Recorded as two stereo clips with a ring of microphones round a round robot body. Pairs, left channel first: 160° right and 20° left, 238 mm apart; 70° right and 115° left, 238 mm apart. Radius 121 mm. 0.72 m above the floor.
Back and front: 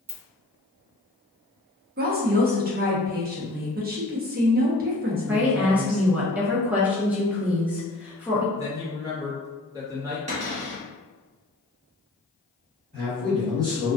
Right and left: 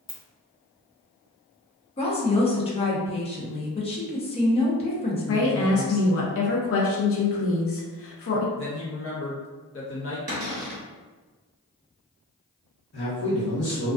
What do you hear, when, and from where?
0.1 s a ringtone: 5° left, 1.4 m
2.0 s a woman speaking: 10° right, 0.6 m
5.3 s a woman speaking: 60° right, 0.7 m
8.6 s a man speaking: 50° right, 0.9 m
10.3 s a cupboard door: 70° left, 1.1 m
12.9 s a man speaking: 35° right, 1.3 m